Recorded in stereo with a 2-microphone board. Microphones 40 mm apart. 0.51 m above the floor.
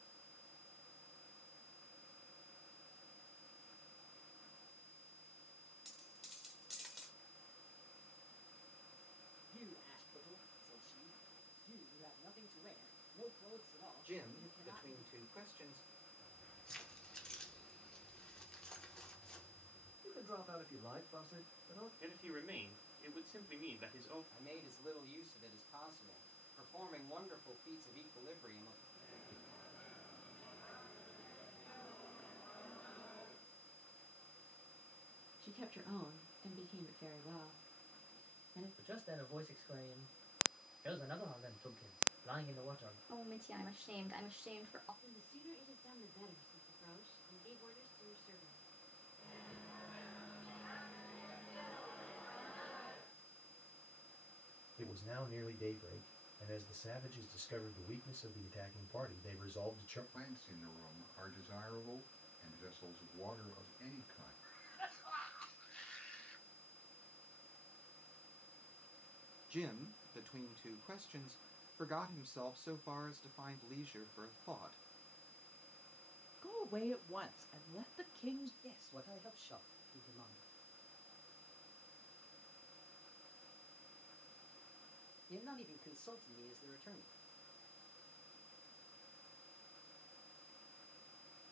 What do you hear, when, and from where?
5.8 s a dropped coin: 5° right (ahead or behind), 1.1 m
9.5 s a man speaking: 5° right (ahead or behind), 1.1 m
14.0 s a man speaking: 50° right (ahead or behind), 1.6 m
16.2 s keys jangling: 20° left (ahead or behind), 0.7 m
20.0 s a man speaking: 50° right (ahead or behind), 1.5 m
22.0 s a man speaking: 40° right (ahead or behind), 1.2 m
24.3 s a man speaking: 15° right (ahead or behind), 1.5 m
28.9 s a microwave: 30° left (ahead or behind), 0.6 m
35.4 s a woman speaking: 15° right (ahead or behind), 1.0 m
38.8 s a man speaking: 45° right (ahead or behind), 1.8 m
43.1 s a woman speaking: 20° right (ahead or behind), 1.0 m
45.0 s a woman speaking: 60° left (ahead or behind), 1.7 m
49.2 s a microwave: 30° left (ahead or behind), 1.4 m
54.8 s a man speaking: 55° left (ahead or behind), 2 m
60.1 s a man speaking: 25° left (ahead or behind), 1.9 m
64.4 s a cough: 25° left (ahead or behind), 1.0 m
69.5 s a man speaking: 30° right (ahead or behind), 0.7 m
76.4 s a woman speaking: 5° left (ahead or behind), 0.7 m
78.6 s a man speaking: 5° right (ahead or behind), 1.0 m
85.3 s a man speaking: 25° left (ahead or behind), 0.8 m